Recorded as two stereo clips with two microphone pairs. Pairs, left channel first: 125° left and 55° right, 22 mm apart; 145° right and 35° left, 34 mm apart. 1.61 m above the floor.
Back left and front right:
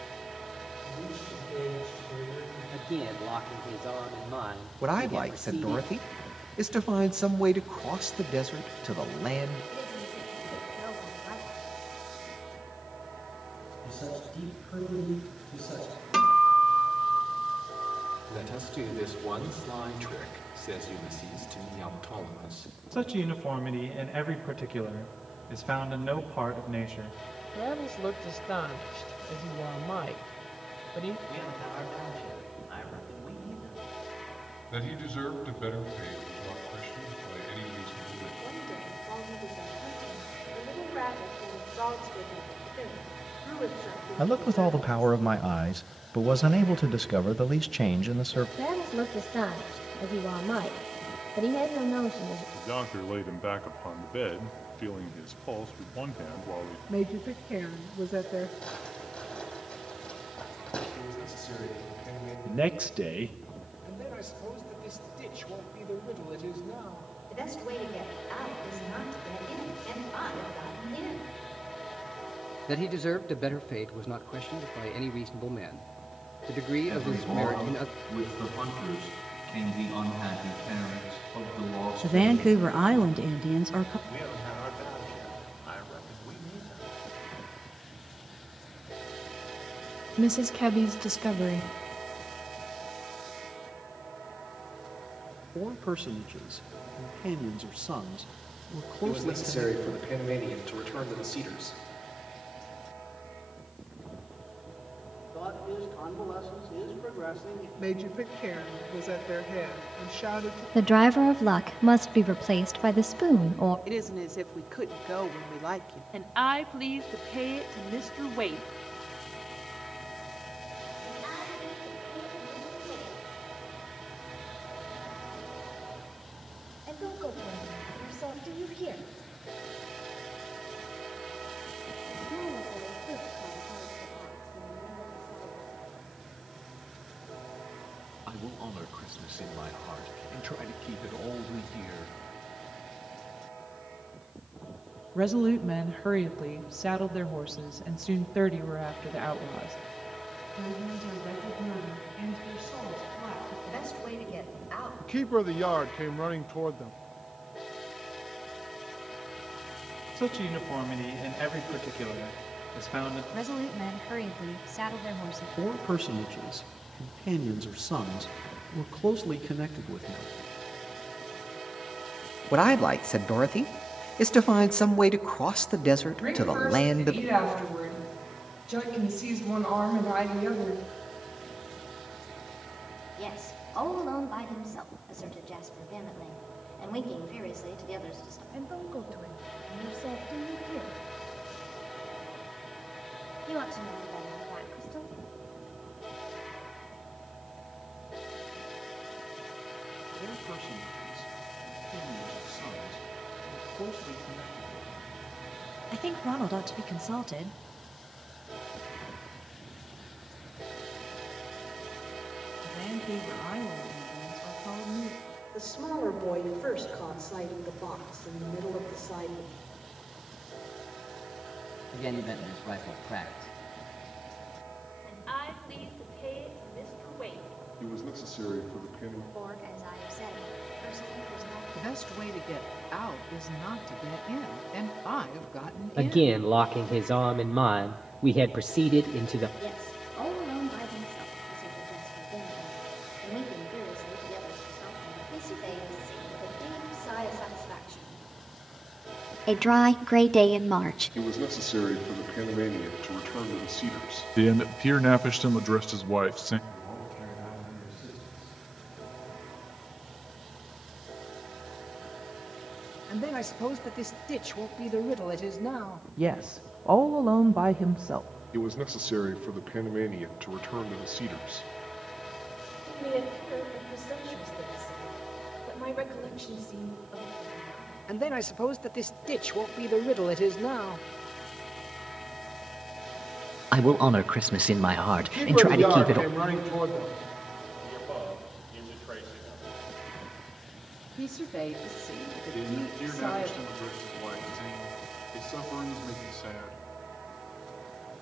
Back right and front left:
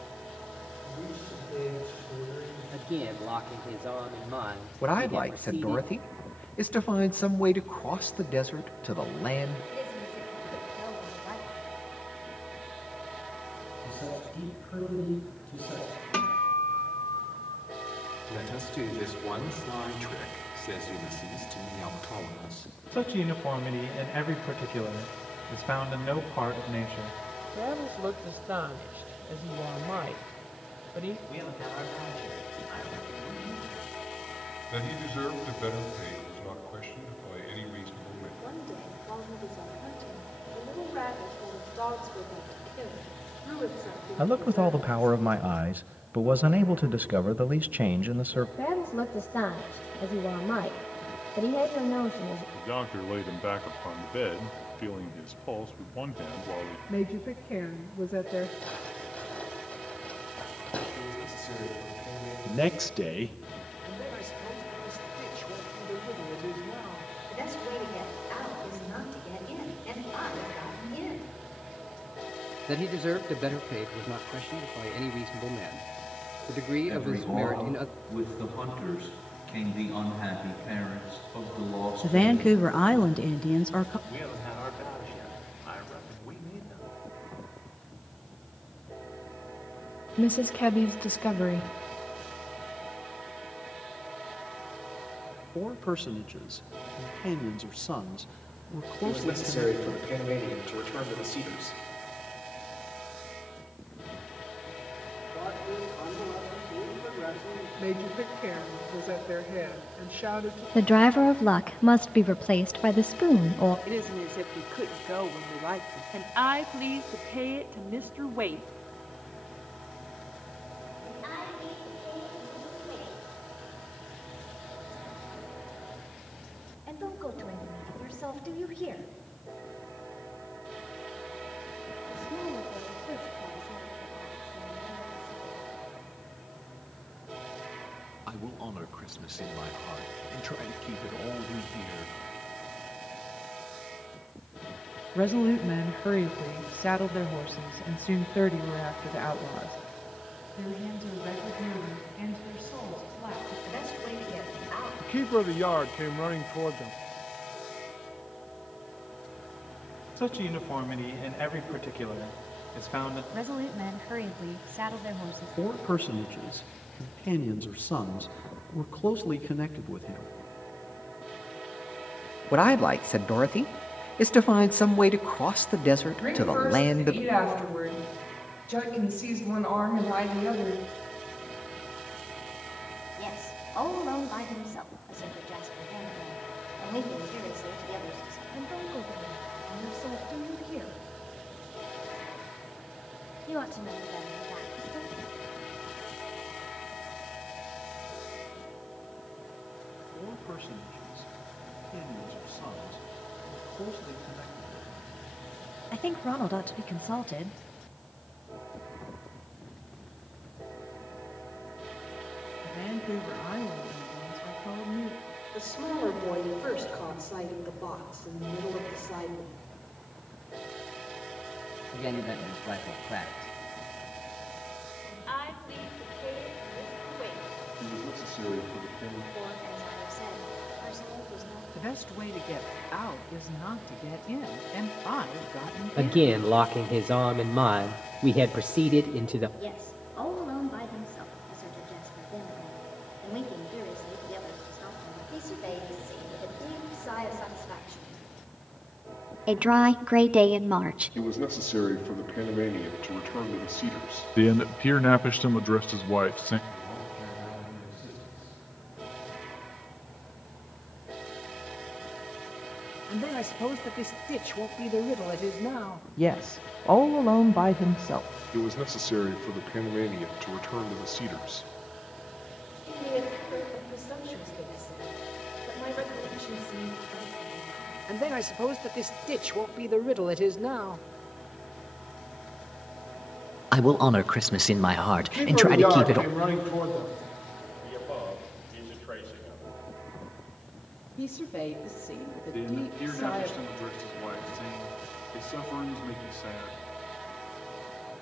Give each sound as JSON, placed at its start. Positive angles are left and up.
{"t": 0.8, "sound": "a man speaking", "azimuth_deg": -165, "distance_m": 6.0}
{"t": 2.7, "sound": "a man speaking", "azimuth_deg": -15, "distance_m": 1.4}
{"t": 4.8, "sound": "a man speaking", "azimuth_deg": -105, "distance_m": 1.2}
{"t": 9.7, "sound": "a woman speaking", "azimuth_deg": -90, "distance_m": 8.0}
{"t": 13.8, "sound": "a man speaking", "azimuth_deg": 175, "distance_m": 8.0}
{"t": 16.1, "sound": "a guitar", "azimuth_deg": -115, "distance_m": 1.4}
{"t": 18.3, "sound": "a man speaking", "azimuth_deg": -80, "distance_m": 4.0}
{"t": 22.9, "sound": "a man speaking", "azimuth_deg": -110, "distance_m": 2.0}
{"t": 27.6, "sound": "a woman speaking", "azimuth_deg": 60, "distance_m": 0.7}
{"t": 31.3, "sound": "a man speaking", "azimuth_deg": -140, "distance_m": 8.0}
{"t": 34.7, "sound": "a man speaking", "azimuth_deg": 180, "distance_m": 4.0}
{"t": 38.4, "sound": "a woman speaking", "azimuth_deg": -165, "distance_m": 5.5}
{"t": 44.2, "sound": "a man speaking", "azimuth_deg": 45, "distance_m": 0.9}
{"t": 48.6, "sound": "a woman speaking", "azimuth_deg": -130, "distance_m": 1.4}
{"t": 52.5, "sound": "a man speaking", "azimuth_deg": 175, "distance_m": 0.7}
{"t": 56.9, "sound": "a woman speaking", "azimuth_deg": -100, "distance_m": 1.4}
{"t": 58.6, "sound": "a drawer", "azimuth_deg": 170, "distance_m": 7.0}
{"t": 61.0, "sound": "a man speaking", "azimuth_deg": -145, "distance_m": 9.0}
{"t": 62.5, "sound": "a man speaking", "azimuth_deg": -65, "distance_m": 1.3}
{"t": 63.9, "sound": "a man speaking", "azimuth_deg": -90, "distance_m": 5.0}
{"t": 67.3, "sound": "a woman speaking", "azimuth_deg": -165, "distance_m": 7.5}
{"t": 72.7, "sound": "a man speaking", "azimuth_deg": 80, "distance_m": 0.6}
{"t": 76.9, "sound": "a man speaking", "azimuth_deg": -100, "distance_m": 9.5}
{"t": 82.0, "sound": "a woman speaking", "azimuth_deg": -90, "distance_m": 0.8}
{"t": 84.1, "sound": "a man speaking", "azimuth_deg": -175, "distance_m": 3.5}
{"t": 90.2, "sound": "a woman speaking", "azimuth_deg": -110, "distance_m": 1.0}
{"t": 95.5, "sound": "a man speaking", "azimuth_deg": -80, "distance_m": 1.2}
{"t": 99.0, "sound": "a man speaking", "azimuth_deg": -145, "distance_m": 5.5}
{"t": 105.3, "sound": "a man speaking", "azimuth_deg": -165, "distance_m": 6.5}
{"t": 107.8, "sound": "a woman speaking", "azimuth_deg": -10, "distance_m": 2.5}
{"t": 110.8, "sound": "a woman speaking", "azimuth_deg": -135, "distance_m": 0.6}
{"t": 113.9, "sound": "a woman speaking", "azimuth_deg": 15, "distance_m": 0.7}
{"t": 116.1, "sound": "a woman speaking", "azimuth_deg": 10, "distance_m": 0.8}
{"t": 121.0, "sound": "a woman speaking", "azimuth_deg": -140, "distance_m": 7.0}
{"t": 126.9, "sound": "a woman speaking", "azimuth_deg": -90, "distance_m": 5.5}
{"t": 132.1, "sound": "a woman speaking", "azimuth_deg": -150, "distance_m": 3.5}
{"t": 138.3, "sound": "a man speaking", "azimuth_deg": -45, "distance_m": 1.6}
{"t": 145.2, "sound": "a woman speaking", "azimuth_deg": -120, "distance_m": 1.4}
{"t": 150.6, "sound": "a woman speaking", "azimuth_deg": -100, "distance_m": 9.5}
{"t": 153.7, "sound": "a woman speaking", "azimuth_deg": -175, "distance_m": 6.0}
{"t": 155.0, "sound": "a man speaking", "azimuth_deg": -170, "distance_m": 0.5}
{"t": 160.2, "sound": "a man speaking", "azimuth_deg": -125, "distance_m": 3.0}
{"t": 163.3, "sound": "a woman speaking", "azimuth_deg": 40, "distance_m": 1.0}
{"t": 165.6, "sound": "a man speaking", "azimuth_deg": -115, "distance_m": 1.5}
{"t": 172.5, "sound": "a man speaking", "azimuth_deg": 175, "distance_m": 0.7}
{"t": 176.2, "sound": "a woman speaking", "azimuth_deg": -115, "distance_m": 9.5}
{"t": 183.2, "sound": "a woman speaking", "azimuth_deg": -150, "distance_m": 4.0}
{"t": 188.5, "sound": "a woman speaking", "azimuth_deg": -50, "distance_m": 3.5}
{"t": 193.5, "sound": "a woman speaking", "azimuth_deg": -165, "distance_m": 2.5}
{"t": 200.2, "sound": "a man speaking", "azimuth_deg": -115, "distance_m": 3.0}
{"t": 205.9, "sound": "a woman speaking", "azimuth_deg": -115, "distance_m": 1.0}
{"t": 212.6, "sound": "a woman speaking", "azimuth_deg": -150, "distance_m": 2.5}
{"t": 215.5, "sound": "a woman speaking", "azimuth_deg": -165, "distance_m": 6.0}
{"t": 221.9, "sound": "a man speaking", "azimuth_deg": 160, "distance_m": 2.0}
{"t": 225.1, "sound": "a woman speaking", "azimuth_deg": -175, "distance_m": 5.5}
{"t": 227.8, "sound": "a man speaking", "azimuth_deg": -140, "distance_m": 4.0}
{"t": 229.3, "sound": "a woman speaking", "azimuth_deg": -65, "distance_m": 4.0}
{"t": 231.8, "sound": "a woman speaking", "azimuth_deg": -170, "distance_m": 1.1}
{"t": 236.0, "sound": "a man speaking", "azimuth_deg": -20, "distance_m": 0.7}
{"t": 239.6, "sound": "a woman speaking", "azimuth_deg": 170, "distance_m": 4.5}
{"t": 245.3, "sound": "a woman speaking", "azimuth_deg": -155, "distance_m": 6.5}
{"t": 249.5, "sound": "a woman speaking", "azimuth_deg": 55, "distance_m": 0.6}
{"t": 251.2, "sound": "a man speaking", "azimuth_deg": -155, "distance_m": 3.0}
{"t": 254.4, "sound": "a man speaking", "azimuth_deg": -130, "distance_m": 0.7}
{"t": 256.7, "sound": "a man speaking", "azimuth_deg": -110, "distance_m": 8.0}
{"t": 263.1, "sound": "a man speaking", "azimuth_deg": -155, "distance_m": 1.9}
{"t": 266.2, "sound": "a woman speaking", "azimuth_deg": -80, "distance_m": 0.5}
{"t": 268.5, "sound": "a man speaking", "azimuth_deg": -65, "distance_m": 1.5}
{"t": 272.9, "sound": "a woman speaking", "azimuth_deg": -140, "distance_m": 6.0}
{"t": 278.1, "sound": "a man speaking", "azimuth_deg": 90, "distance_m": 0.6}
{"t": 283.7, "sound": "a man speaking", "azimuth_deg": -50, "distance_m": 0.8}
{"t": 285.2, "sound": "a man speaking", "azimuth_deg": -120, "distance_m": 5.0}
{"t": 287.8, "sound": "a man speaking", "azimuth_deg": -115, "distance_m": 7.5}
{"t": 291.2, "sound": "a woman speaking", "azimuth_deg": -150, "distance_m": 3.5}
{"t": 292.5, "sound": "a man speaking", "azimuth_deg": -170, "distance_m": 3.0}